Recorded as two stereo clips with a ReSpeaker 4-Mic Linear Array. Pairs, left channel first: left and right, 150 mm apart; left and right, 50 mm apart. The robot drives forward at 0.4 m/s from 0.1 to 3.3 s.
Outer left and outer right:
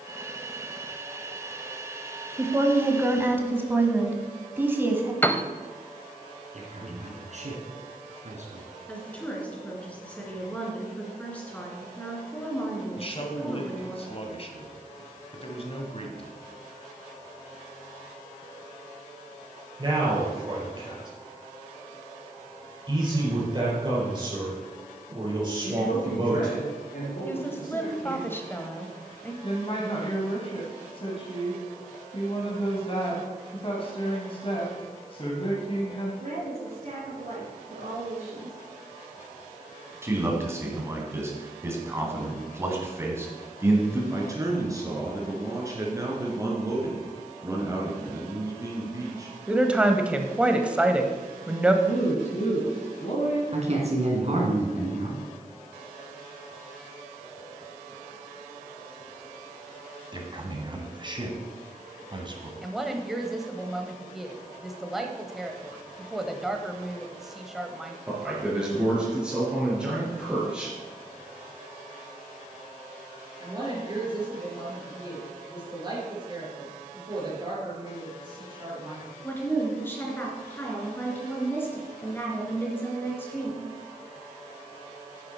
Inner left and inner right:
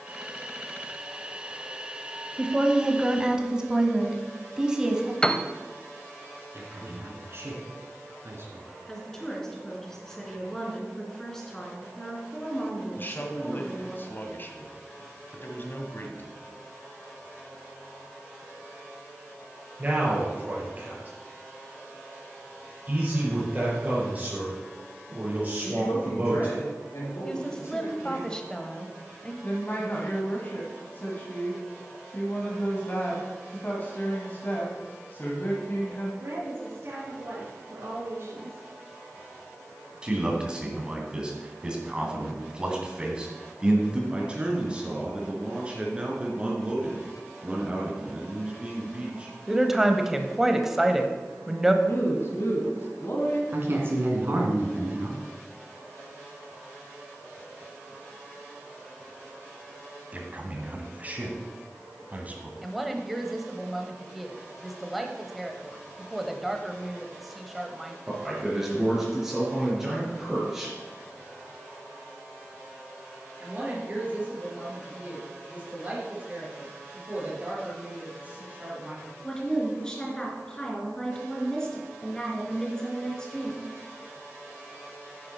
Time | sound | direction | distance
2.4 | a woman speaking | 15° right (ahead or behind) | 1.1 m
5.2 | a piano | 15° left (ahead or behind) | 0.7 m
6.5 | a man speaking | 50° right (ahead or behind) | 3 m
8.9 | a woman speaking | 10° left (ahead or behind) | 2.5 m
13.0 | a man speaking | 40° left (ahead or behind) | 1.6 m
19.8 | a man speaking | 30° right (ahead or behind) | 5.5 m
25.6 | a man speaking | 65° left (ahead or behind) | 4.5 m
27.2 | a woman speaking | 15° left (ahead or behind) | 1.1 m
29.4 | a woman speaking | 35° left (ahead or behind) | 2.0 m
36.2 | a woman speaking | 55° right (ahead or behind) | 5.5 m
40.0 | a man speaking | 20° right (ahead or behind) | 2.5 m
44.1 | a man speaking | 20° right (ahead or behind) | 3 m
49.5 | a woman speaking | 10° right (ahead or behind) | 1.0 m
51.8 | a woman speaking | 55° left (ahead or behind) | 2 m
53.5 | a man speaking | 45° right (ahead or behind) | 2.5 m
60.1 | a man speaking | 30° right (ahead or behind) | 1.7 m
62.6 | a woman speaking | centre (ahead or behind) | 0.9 m
68.1 | a man speaking | 5° right (ahead or behind) | 5 m
73.4 | a woman speaking | 30° right (ahead or behind) | 4.5 m
79.2 | a woman speaking | 15° left (ahead or behind) | 3 m